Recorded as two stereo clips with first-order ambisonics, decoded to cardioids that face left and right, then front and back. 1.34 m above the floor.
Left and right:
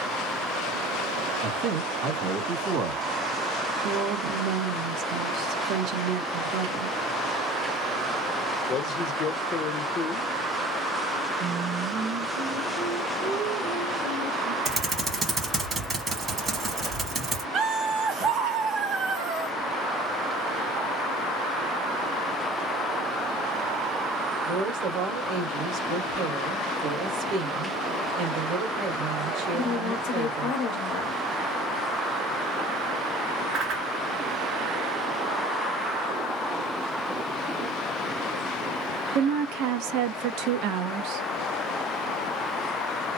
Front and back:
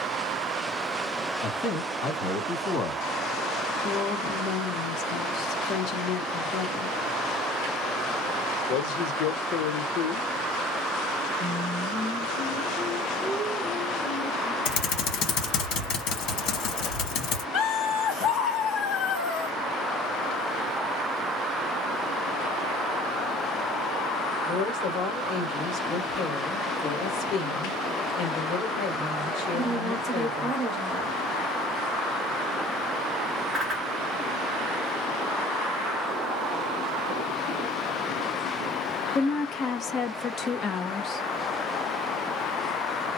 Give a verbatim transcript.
I think I've heard before. We all come down in this house, drenching milk and butter. What's his guilt feeling too? Voice of all ages prepare for a spin, and the little red man cheered on the table. Been on a calf's head for two hours.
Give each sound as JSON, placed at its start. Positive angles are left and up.
{"t": 1.4, "sound": "a man speaking", "azimuth_deg": -45, "distance_m": 1.6}
{"t": 3.8, "sound": "a woman speaking", "azimuth_deg": -45, "distance_m": 0.9}
{"t": 8.7, "sound": "a man speaking", "azimuth_deg": 35, "distance_m": 0.7}
{"t": 11.4, "sound": "singing", "azimuth_deg": -100, "distance_m": 1.8}
{"t": 14.7, "sound": "typing on a keyboard", "azimuth_deg": -20, "distance_m": 1.2}
{"t": 17.5, "sound": "laughter", "azimuth_deg": -50, "distance_m": 1.4}
{"t": 24.4, "sound": "a woman speaking", "azimuth_deg": -45, "distance_m": 1.4}
{"t": 29.5, "sound": "a woman speaking", "azimuth_deg": 90, "distance_m": 1.0}
{"t": 33.5, "sound": "a whoosh", "azimuth_deg": -110, "distance_m": 1.0}
{"t": 39.1, "sound": "a woman speaking", "azimuth_deg": -65, "distance_m": 0.7}